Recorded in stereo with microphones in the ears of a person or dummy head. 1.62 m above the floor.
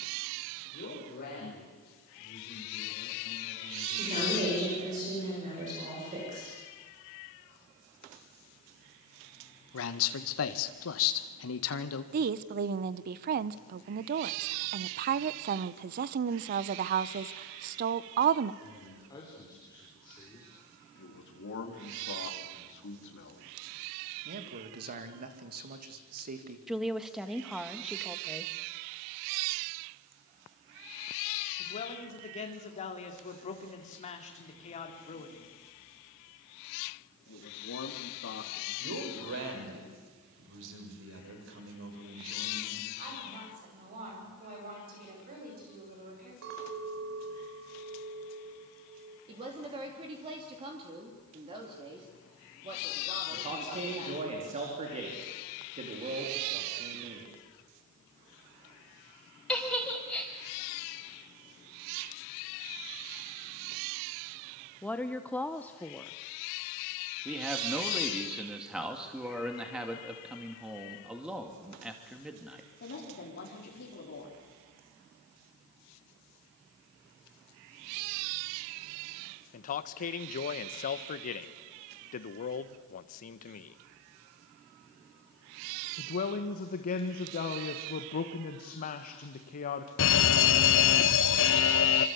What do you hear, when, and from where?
0.7 s a man speaking: 55° left (ahead or behind), 7.5 m
4.0 s a woman speaking: 35° right (ahead or behind), 7.5 m
9.7 s a man speaking: 85° left, 1.6 m
12.1 s a woman speaking: 55° right (ahead or behind), 0.8 m
18.6 s a man speaking: 25° left (ahead or behind), 5 m
20.9 s a man speaking: 65° left (ahead or behind), 4 m
24.2 s a man speaking: 45° right (ahead or behind), 2.5 m
26.7 s a woman speaking: centre (ahead or behind), 1.7 m
31.6 s a man speaking: 40° left (ahead or behind), 3.5 m
37.3 s a man speaking: 80° left, 3 m
38.8 s a man speaking: 75° right (ahead or behind), 6.5 m
43.0 s a woman speaking: 45° right (ahead or behind), 9.5 m
46.4 s a clink: 60° right (ahead or behind), 4 m
49.3 s a woman speaking: 30° right (ahead or behind), 3.5 m
53.3 s a man speaking: 35° right (ahead or behind), 4 m
59.5 s a giggle: 5° left (ahead or behind), 5.5 m
64.8 s a woman speaking: 10° left (ahead or behind), 0.9 m
67.2 s a man speaking: 5° right (ahead or behind), 2.5 m
72.8 s a woman speaking: 55° left (ahead or behind), 4.5 m
79.5 s a man speaking: 45° left (ahead or behind), 1.2 m
86.0 s a man speaking: 50° left (ahead or behind), 1.6 m
90.0 s a fire alarm: 65° left (ahead or behind), 1.5 m